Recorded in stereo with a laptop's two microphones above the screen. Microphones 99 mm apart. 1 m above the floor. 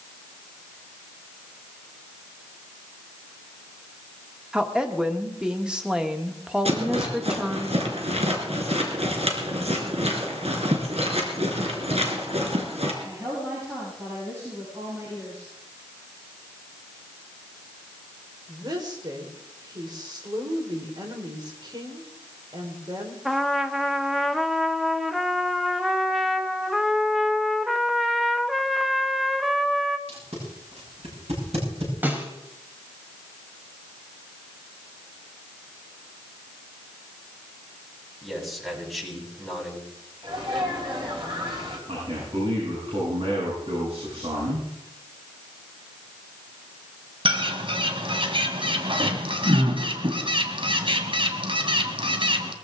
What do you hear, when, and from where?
4.5 s a woman speaking: 10° right (ahead or behind), 1.3 m
6.7 s a rattle: 75° right (ahead or behind), 3 m
13.0 s a woman speaking: 25° right (ahead or behind), 8.5 m
18.5 s a woman speaking: 40° right (ahead or behind), 4 m
23.2 s a trumpet: centre (ahead or behind), 0.6 m
30.1 s tape being pulled: 75° right (ahead or behind), 9.5 m
32.0 s a snare drum: 15° right (ahead or behind), 4 m
38.2 s a man speaking: centre (ahead or behind), 7.5 m
40.2 s a sneeze: 55° right (ahead or behind), 6 m
41.9 s a man speaking: 65° right (ahead or behind), 8.5 m
47.2 s a bird: 55° right (ahead or behind), 1.9 m